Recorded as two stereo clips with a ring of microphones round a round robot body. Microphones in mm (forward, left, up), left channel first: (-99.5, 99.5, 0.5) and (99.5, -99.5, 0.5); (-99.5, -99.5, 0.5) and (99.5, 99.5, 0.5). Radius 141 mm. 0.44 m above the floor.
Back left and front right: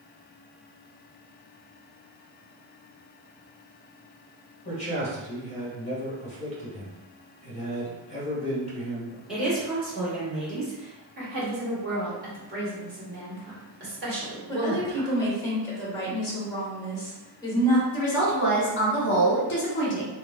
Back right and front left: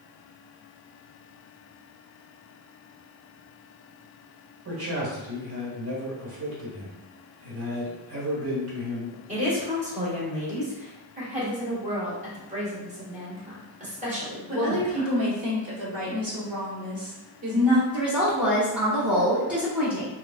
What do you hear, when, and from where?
4.7 s a man speaking: 70° left, 1.4 m
9.3 s a woman speaking: 40° left, 1.2 m
11.2 s a woman speaking: 10° right, 1.2 m
14.5 s a woman speaking: 60° left, 1.2 m
17.9 s a woman speaking: 130° left, 1.0 m